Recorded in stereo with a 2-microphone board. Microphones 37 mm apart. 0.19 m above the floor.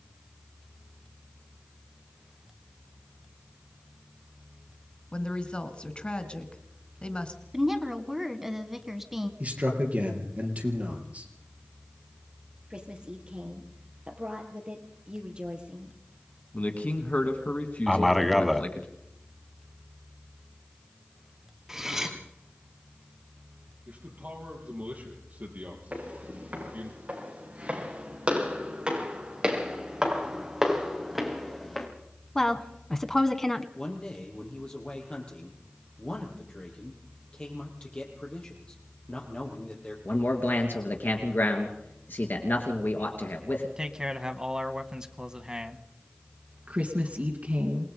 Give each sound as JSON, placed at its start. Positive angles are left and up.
{"t": 5.1, "sound": "a woman speaking", "side_deg": 30, "distance_m": 1.8}
{"t": 7.5, "sound": "a woman speaking", "side_deg": -10, "distance_m": 1.3}
{"t": 9.4, "sound": "a man speaking", "side_deg": -40, "distance_m": 4.5}
{"t": 12.7, "sound": "a woman speaking", "side_deg": -25, "distance_m": 4.5}
{"t": 16.5, "sound": "a man speaking", "side_deg": 45, "distance_m": 2.0}
{"t": 17.9, "sound": "a man speaking", "side_deg": 0, "distance_m": 1.1}
{"t": 21.7, "sound": "cutlery clinking", "side_deg": -10, "distance_m": 3.0}
{"t": 23.9, "sound": "a man speaking", "side_deg": -40, "distance_m": 6.0}
{"t": 25.9, "sound": "footsteps", "side_deg": -40, "distance_m": 8.5}
{"t": 32.4, "sound": "a woman speaking", "side_deg": 10, "distance_m": 1.4}
{"t": 33.8, "sound": "a man speaking", "side_deg": 25, "distance_m": 5.5}
{"t": 40.0, "sound": "a man speaking", "side_deg": 60, "distance_m": 3.0}
{"t": 43.8, "sound": "a man speaking", "side_deg": -20, "distance_m": 1.3}
{"t": 46.7, "sound": "a woman speaking", "side_deg": -40, "distance_m": 1.9}